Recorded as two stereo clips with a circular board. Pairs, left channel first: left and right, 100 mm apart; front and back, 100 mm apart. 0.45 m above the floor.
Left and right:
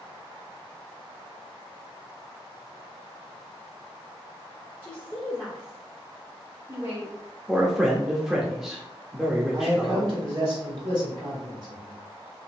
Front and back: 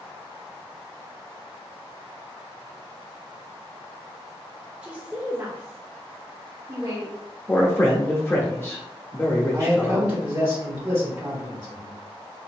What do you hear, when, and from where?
4.8 s a woman speaking: 120° left, 1.1 m; by 7.2 s 130° right, 1.7 m
7.5 s a man speaking: 10° right, 0.8 m
9.5 s a man speaking: 120° right, 2 m